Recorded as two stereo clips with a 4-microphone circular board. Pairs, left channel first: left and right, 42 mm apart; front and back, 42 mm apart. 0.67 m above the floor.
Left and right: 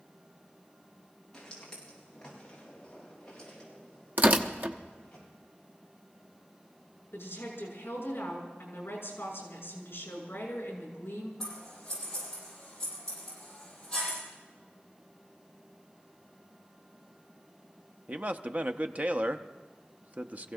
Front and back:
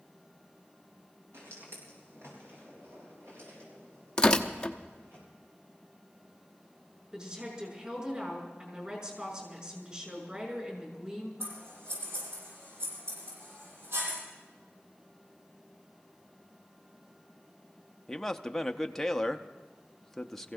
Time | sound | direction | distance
1.3 | footsteps | 165° left | 5.5 m
4.2 | tearing paper | 65° right | 0.9 m
7.1 | a woman speaking | 115° left | 6 m
11.4 | scissors | 165° left | 9 m
18.1 | a man speaking | 80° right | 0.7 m